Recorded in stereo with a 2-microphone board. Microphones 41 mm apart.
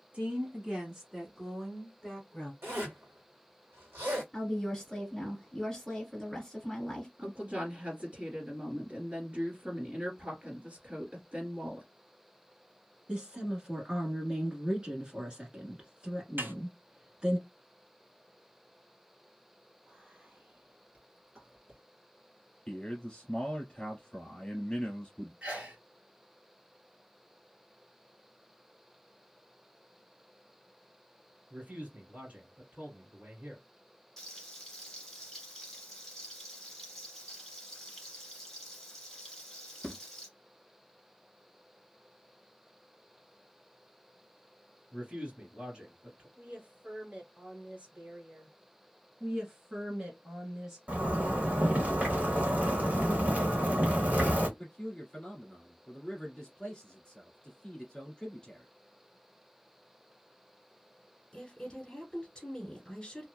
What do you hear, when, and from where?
0.1 s a woman speaking: 35° right (ahead or behind), 1.7 m; by 2.5 s 25° left (ahead or behind), 1.6 m
2.6 s a zipper: 75° right (ahead or behind), 1.3 m
4.3 s a woman speaking: 15° left (ahead or behind), 1.5 m
7.2 s a woman speaking: 30° right (ahead or behind), 1.7 m
13.1 s a woman speaking: 25° right (ahead or behind), 1.1 m
16.4 s a snare drum: 55° right (ahead or behind), 0.9 m
19.9 s whispering: 15° right (ahead or behind), 1.7 m
22.7 s a man speaking: 20° left (ahead or behind), 1.5 m
25.4 s a sneeze: 25° right (ahead or behind), 1.9 m
31.5 s a man speaking: 40° right (ahead or behind), 2.0 m
34.2 s frying: 10° left (ahead or behind), 1.6 m
39.8 s a thud: 20° left (ahead or behind), 0.5 m
44.9 s a man speaking: 30° right (ahead or behind), 1.7 m
46.4 s a woman speaking: 35° right (ahead or behind), 1.8 m
49.2 s a woman speaking: 10° right (ahead or behind), 1.2 m
50.9 s a zipper: 40° right (ahead or behind), 0.9 m
54.6 s a man speaking: 20° left (ahead or behind), 1.6 m
61.3 s a woman speaking: 10° left (ahead or behind), 1.6 m